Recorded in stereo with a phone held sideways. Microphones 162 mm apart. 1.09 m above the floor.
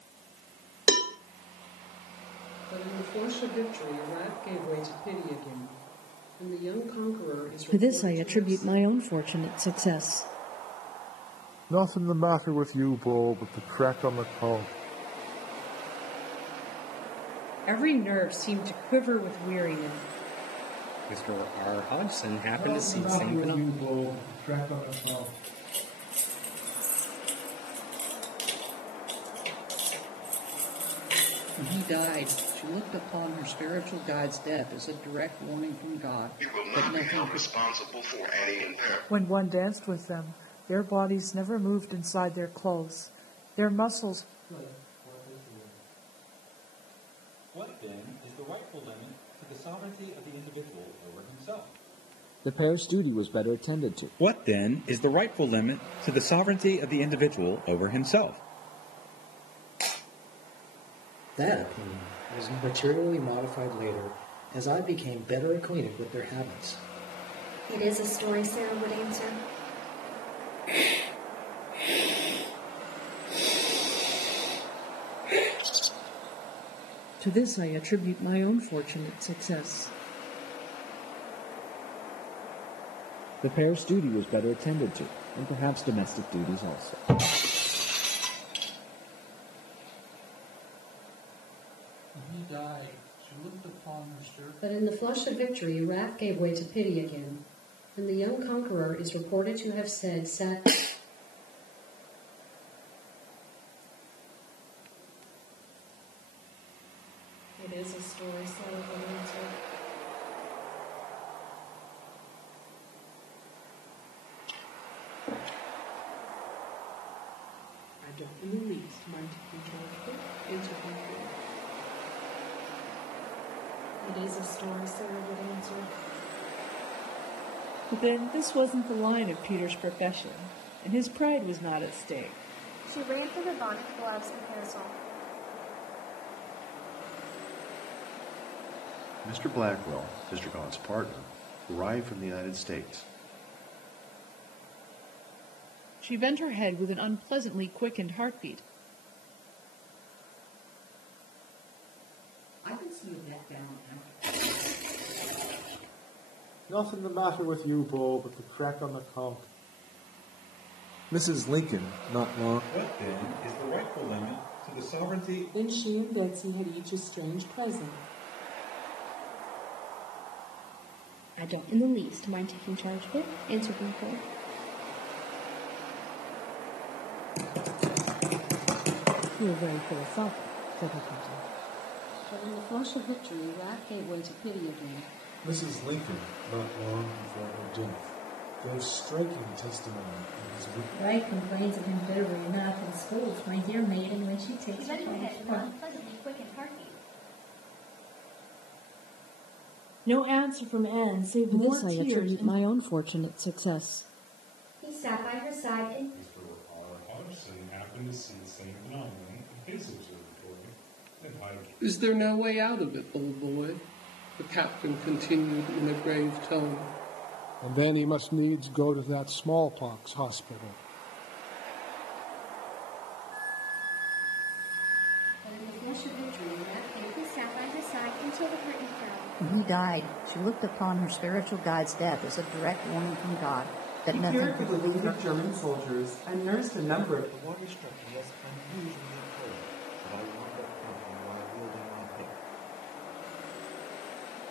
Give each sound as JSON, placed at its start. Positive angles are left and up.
{"t": 0.9, "sound": "a cowbell", "side_deg": -70, "distance_m": 1.4}
{"t": 2.7, "sound": "a woman speaking", "side_deg": 75, "distance_m": 5.0}
{"t": 7.7, "sound": "a woman speaking", "side_deg": -55, "distance_m": 1.0}
{"t": 11.7, "sound": "a man speaking", "side_deg": -20, "distance_m": 0.5}
{"t": 17.7, "sound": "a woman speaking", "side_deg": 60, "distance_m": 2.0}
{"t": 21.1, "sound": "a man speaking", "side_deg": 70, "distance_m": 1.4}
{"t": 22.6, "sound": "a man speaking", "side_deg": 80, "distance_m": 8.5}
{"t": 24.9, "sound": "keys jangling", "side_deg": -50, "distance_m": 3.0}
{"t": 31.6, "sound": "a woman speaking", "side_deg": -75, "distance_m": 1.7}
{"t": 36.4, "sound": "a man speaking", "side_deg": 55, "distance_m": 1.6}
{"t": 39.1, "sound": "a woman speaking", "side_deg": 15, "distance_m": 1.1}
{"t": 44.5, "sound": "a man speaking", "side_deg": 35, "distance_m": 9.0}
{"t": 47.5, "sound": "a man speaking", "side_deg": -35, "distance_m": 7.0}
{"t": 52.5, "sound": "a man speaking", "side_deg": 30, "distance_m": 0.6}
{"t": 54.2, "sound": "a man speaking", "side_deg": 60, "distance_m": 0.7}
{"t": 59.8, "sound": "breaking glass", "side_deg": 60, "distance_m": 8.5}
{"t": 61.4, "sound": "a man speaking", "side_deg": -70, "distance_m": 2.5}
{"t": 67.7, "sound": "a woman speaking", "side_deg": -70, "distance_m": 3.5}
{"t": 70.7, "sound": "a hiss", "side_deg": 85, "distance_m": 9.0}
{"t": 75.6, "sound": "a bird", "side_deg": 30, "distance_m": 0.5}
{"t": 77.2, "sound": "a woman speaking", "side_deg": 75, "distance_m": 1.2}
{"t": 83.4, "sound": "a man speaking", "side_deg": 55, "distance_m": 0.6}
{"t": 87.1, "sound": "breaking glass", "side_deg": -5, "distance_m": 5.0}
{"t": 92.1, "sound": "a woman speaking", "side_deg": -30, "distance_m": 7.5}
{"t": 94.6, "sound": "a woman speaking", "side_deg": 60, "distance_m": 4.5}
{"t": 100.7, "sound": "a snare drum", "side_deg": -60, "distance_m": 1.3}
{"t": 107.6, "sound": "a woman speaking", "side_deg": 55, "distance_m": 5.5}
{"t": 114.5, "sound": "tapping", "side_deg": 30, "distance_m": 6.5}
{"t": 118.0, "sound": "a woman speaking", "side_deg": 65, "distance_m": 4.0}
{"t": 124.0, "sound": "a woman speaking", "side_deg": -35, "distance_m": 4.5}
{"t": 127.9, "sound": "a woman speaking", "side_deg": -50, "distance_m": 1.5}
{"t": 132.9, "sound": "a woman speaking", "side_deg": -20, "distance_m": 3.0}
{"t": 139.2, "sound": "a man speaking", "side_deg": -5, "distance_m": 2.0}
{"t": 146.0, "sound": "a woman speaking", "side_deg": -55, "distance_m": 0.8}
{"t": 152.6, "sound": "a woman speaking", "side_deg": 75, "distance_m": 9.5}
{"t": 154.2, "sound": "tearing paper", "side_deg": -60, "distance_m": 2.5}
{"t": 156.7, "sound": "a man speaking", "side_deg": 30, "distance_m": 2.5}
{"t": 161.1, "sound": "a man speaking", "side_deg": -20, "distance_m": 1.4}
{"t": 162.7, "sound": "a man speaking", "side_deg": 75, "distance_m": 4.5}
{"t": 165.5, "sound": "a woman speaking", "side_deg": -30, "distance_m": 3.5}
{"t": 171.4, "sound": "a woman speaking", "side_deg": -50, "distance_m": 1.9}
{"t": 177.4, "sound": "typing on a keyboard", "side_deg": -45, "distance_m": 4.0}
{"t": 179.4, "sound": "a woman speaking", "side_deg": 30, "distance_m": 0.9}
{"t": 182.3, "sound": "a woman speaking", "side_deg": 30, "distance_m": 2.5}
{"t": 185.4, "sound": "a man speaking", "side_deg": -30, "distance_m": 4.0}
{"t": 190.9, "sound": "a woman speaking", "side_deg": 85, "distance_m": 5.5}
{"t": 194.7, "sound": "a woman speaking", "side_deg": 10, "distance_m": 7.5}
{"t": 200.1, "sound": "a woman speaking", "side_deg": -40, "distance_m": 1.7}
{"t": 201.5, "sound": "a woman speaking", "side_deg": 30, "distance_m": 0.7}
{"t": 204.8, "sound": "a woman speaking", "side_deg": -55, "distance_m": 4.5}
{"t": 206.1, "sound": "a man speaking", "side_deg": 50, "distance_m": 8.0}
{"t": 211.8, "sound": "a woman speaking", "side_deg": -75, "distance_m": 2.0}
{"t": 217.6, "sound": "a man speaking", "side_deg": 35, "distance_m": 0.7}
{"t": 223.3, "sound": "a flute", "side_deg": -25, "distance_m": 1.0}
{"t": 225.4, "sound": "a woman speaking", "side_deg": 60, "distance_m": 9.0}
{"t": 227.2, "sound": "a woman speaking", "side_deg": -70, "distance_m": 3.0}
{"t": 229.4, "sound": "a woman speaking", "side_deg": 15, "distance_m": 1.2}
{"t": 234.1, "sound": "a woman speaking", "side_deg": -25, "distance_m": 6.0}
{"t": 237.3, "sound": "a man speaking", "side_deg": -45, "distance_m": 4.0}